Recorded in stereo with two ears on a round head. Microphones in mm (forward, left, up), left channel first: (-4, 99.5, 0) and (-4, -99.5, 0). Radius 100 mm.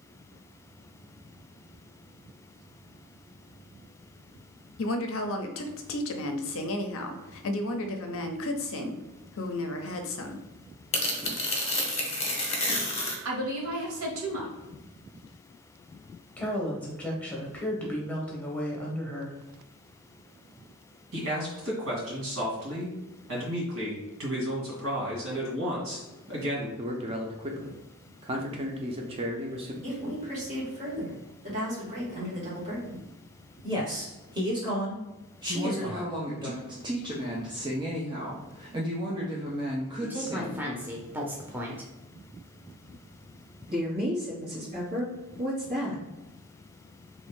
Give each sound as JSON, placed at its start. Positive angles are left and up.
{"t": 4.8, "sound": "a woman speaking", "side_deg": 65, "distance_m": 0.5}
{"t": 10.9, "sound": "tearing paper", "side_deg": 30, "distance_m": 0.9}
{"t": 13.2, "sound": "a woman speaking", "side_deg": -70, "distance_m": 1.1}
{"t": 16.4, "sound": "a woman speaking", "side_deg": 5, "distance_m": 0.8}
{"t": 21.1, "sound": "a man speaking", "side_deg": -65, "distance_m": 1.8}
{"t": 26.8, "sound": "a man speaking", "side_deg": -25, "distance_m": 0.6}
{"t": 29.8, "sound": "a woman speaking", "side_deg": -35, "distance_m": 1.6}
{"t": 33.6, "sound": "a man speaking", "side_deg": -20, "distance_m": 1.5}
{"t": 35.5, "sound": "a woman speaking", "side_deg": -20, "distance_m": 0.6}
{"t": 40.0, "sound": "a woman speaking", "side_deg": -10, "distance_m": 0.5}
{"t": 43.7, "sound": "a woman speaking", "side_deg": -50, "distance_m": 1.9}